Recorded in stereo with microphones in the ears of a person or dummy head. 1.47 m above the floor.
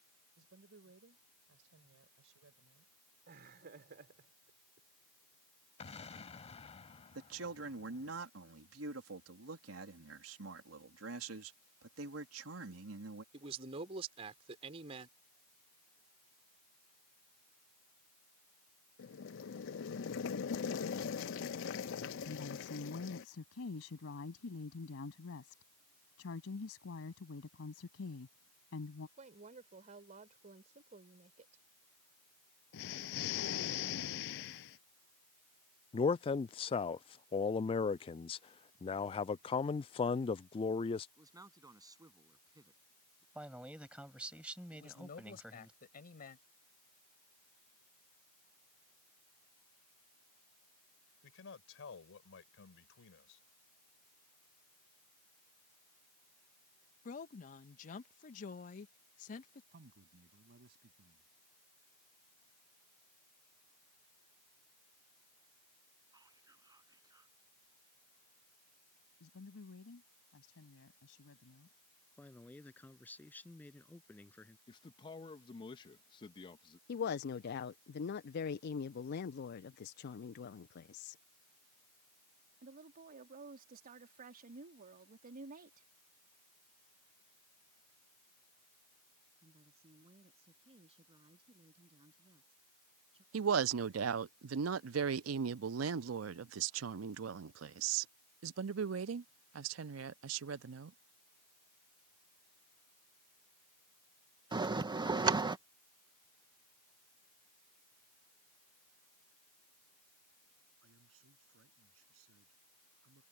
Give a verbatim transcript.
Is Bumblebee waiting? asked Henriette as she read the note. The children were not only beautiful to look at in their smart little dresses, but they were charming in the way... It was the noblest act that any man... And by the same way that Sir Kay should ride, he laid him down to rest, charging his squire to wait upon Sir Kay, and... Quite wonderful how logical and simple you make it. North and South, all Americans, now have a common fund of glorious... It was mounted on a swivel or pivot. Finally, the conversation made an opening for him. That any man... We cannot tell what might come between us. Brognon jumped for joy, sent for... Come, good neighbor, let us begin. Is Bumblebee waiting? asked Henriette as she read the note. Finally, the conversation made an opening for him. It's the power of the militia, said the opposite. He was, no doubt, the not very amiable landlord of this charming dwelling place. And a little boy arose to start afresh a new world with a new mate. And by the same way that Sir Kay should ride, he laid him down to rest. He was, no doubt, the not very amiable landlord of this charming dwelling place. Is Bumblebee waiting? asked Henriette as she read the note. I am so frightened, she said. I'm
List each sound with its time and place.
0.4 s a woman speaking: 70° right (ahead or behind); by 2.9 s 90° right
3.3 s laughter: 65° right (ahead or behind)
5.8 s an explosion: 45° left (ahead or behind)
7.2 s a man speaking: 85° right
13.3 s a man speaking: 40° right (ahead or behind)
19.0 s boiling: 70° left (ahead or behind)
22.2 s a woman speaking: 85° left
29.2 s a woman speaking: 50° right (ahead or behind)
32.7 s an explosion: 75° left (ahead or behind)
35.9 s a man speaking: 30° left (ahead or behind)
41.2 s a man speaking: 15° right (ahead or behind)
43.4 s a man speaking: 10° right (ahead or behind)
44.7 s a man speaking: 60° left (ahead or behind)
51.2 s a man speaking: 75° left (ahead or behind)
57.0 s a woman speaking: 45° left (ahead or behind)
59.7 s a man speaking: 50° right (ahead or behind)
66.1 s whispering: 15° right (ahead or behind)
69.2 s a woman speaking: 80° left
72.2 s a man speaking: 5° left (ahead or behind)
74.7 s a man speaking: 25° left (ahead or behind)
76.9 s a woman speaking: 65° left (ahead or behind)
82.6 s a woman speaking: 45° right (ahead or behind)
89.4 s a woman speaking: 25° right (ahead or behind)
93.3 s a woman speaking: 90° right
98.4 s a woman speaking: 70° right (ahead or behind)
104.5 s a bell: 20° right (ahead or behind)
110.8 s a man speaking: 90° right